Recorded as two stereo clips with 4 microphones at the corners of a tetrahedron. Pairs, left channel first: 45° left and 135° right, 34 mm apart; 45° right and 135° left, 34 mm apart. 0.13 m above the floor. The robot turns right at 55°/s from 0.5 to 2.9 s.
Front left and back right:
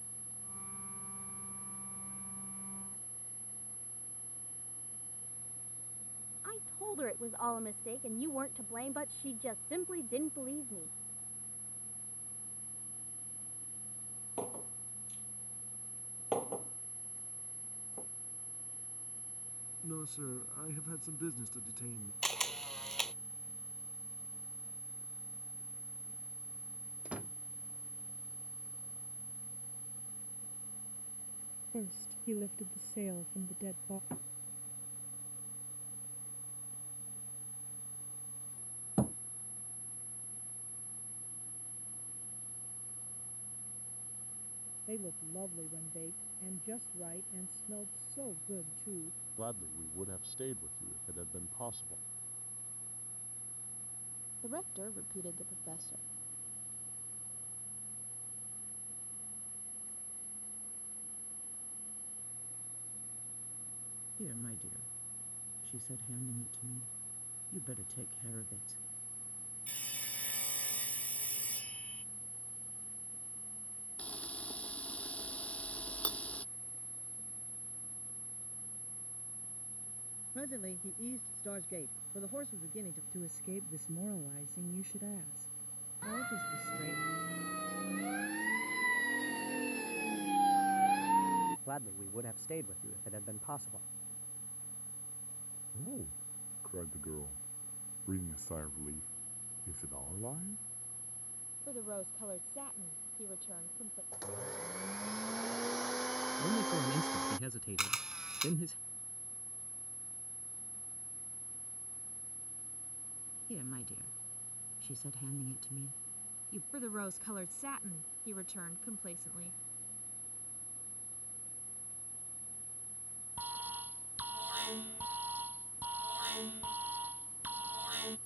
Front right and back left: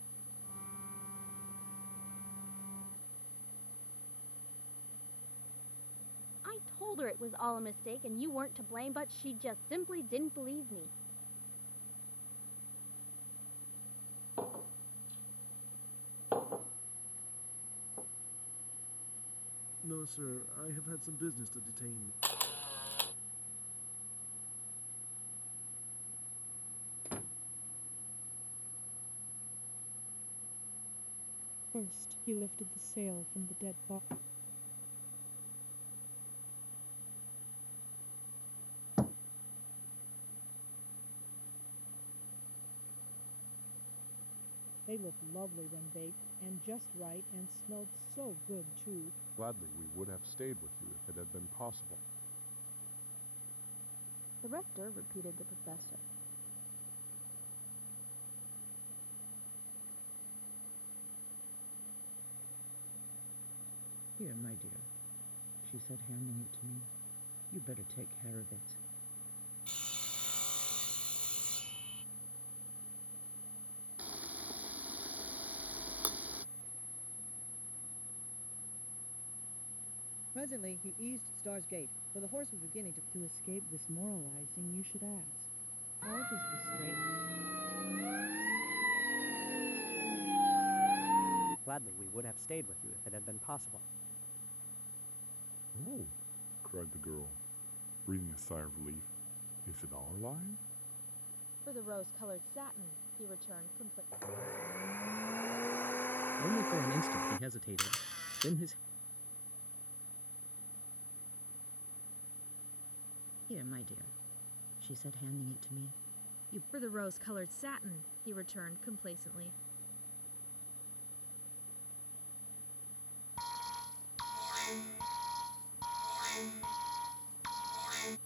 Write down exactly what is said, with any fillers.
I told her it was all a mistake and you weren't to blame, but she just simply didn't believe me. No, sir. I have had some business to detain me. First, he lifted the sail from the dead body. They looked lovely when baked, and just right, and smelled so good, too. Gladly, we would have stayed with you if it had been possible. The rector, repeated the professor. Here, my dear, she said, handing it to me. You better take care of it. Presently, he eased Star's gait, for the horse was beginning to... To escape this moralizing, you should ask. How does the straight... Gladly, we would have stayed with you if it had been possible. Oh, cried the girl, breathing a sigh of relief. Is it all alive? For the rose-colored satin, he returned completely. Only for an instant he hesitated. Then his... Here, my dear, she said, handing it to me. You... For the rose-colored satin, he returned complacently.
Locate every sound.
6.4 s a woman speaking: 25° left
14.4 s a clink: 150° left
19.8 s a man speaking: 175° left
22.2 s a camera shutter: 30° right
27.1 s a door slam: 175° left
31.7 s a woman speaking: 60° left
34.1 s a thud: 40° left
39.0 s a thud: 150° right
44.9 s a woman speaking: 125° right
49.4 s a man speaking: 175° left
54.4 s a woman speaking: 155° left
64.2 s a woman speaking: 50° right
69.7 s sawing: 10° left
74.0 s a camera shutter: 95° left
80.3 s a man speaking: 70° left
83.1 s a woman speaking: 170° left
86.0 s a siren: 120° left; by 91.6 s 145° left
91.7 s a man speaking: 30° left
95.7 s a man speaking: 40° left
101.7 s a woman speaking: 170° right
104.1 s a blender: 40° right
106.4 s a man speaking: 75° left
107.8 s a camera shutter: 90° right
113.5 s a woman speaking: 75° left
116.7 s a woman speaking: 110° right
123.4 s an alarm: 135° right